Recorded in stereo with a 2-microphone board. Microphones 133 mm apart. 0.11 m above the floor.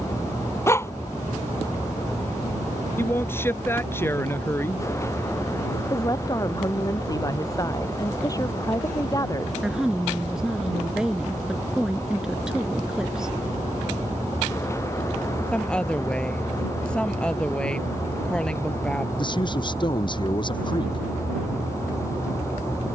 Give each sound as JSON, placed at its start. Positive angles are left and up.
{"t": 0.7, "sound": "a dog barking", "side_deg": 20}
{"t": 3.0, "sound": "a man speaking", "side_deg": 20}
{"t": 5.9, "sound": "a woman speaking", "side_deg": 25}
{"t": 9.6, "sound": "a woman speaking", "side_deg": -5}
{"t": 15.5, "sound": "a woman speaking", "side_deg": 5}
{"t": 19.2, "sound": "a man speaking", "side_deg": 35}